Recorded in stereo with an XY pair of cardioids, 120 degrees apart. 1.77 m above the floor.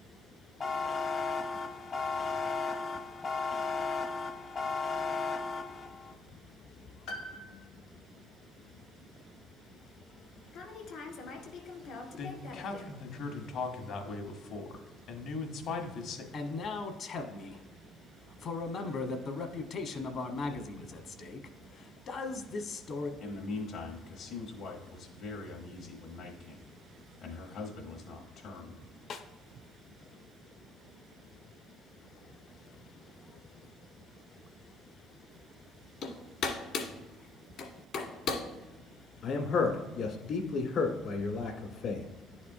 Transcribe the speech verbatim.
Catherine had heard him talking that way before, and knew in spite of his... And now tell me, for remember that the reputation of our magazine is at stake, does this story... In the meantime, Kasim's wife was very uneasy when night came, and her husband was not returned. I am hurt, yes, deeply hurt by your lack of faith.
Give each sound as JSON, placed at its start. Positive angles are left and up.
{"t": 0.6, "sound": "a buzzer", "azimuth_deg": 35, "distance_m": 0.7}
{"t": 7.1, "sound": "a piano", "azimuth_deg": 70, "distance_m": 1.1}
{"t": 10.5, "sound": "a woman speaking", "azimuth_deg": 60, "distance_m": 1.7}
{"t": 12.2, "sound": "a man speaking", "azimuth_deg": 60, "distance_m": 1.2}
{"t": 16.3, "sound": "a man speaking", "azimuth_deg": 50, "distance_m": 0.9}
{"t": 23.2, "sound": "a man speaking", "azimuth_deg": 65, "distance_m": 1.2}
{"t": 29.1, "sound": "a snare drum", "azimuth_deg": 50, "distance_m": 0.6}
{"t": 36.0, "sound": "hammering", "azimuth_deg": 60, "distance_m": 1.5}
{"t": 39.2, "sound": "a man speaking", "azimuth_deg": 60, "distance_m": 1.4}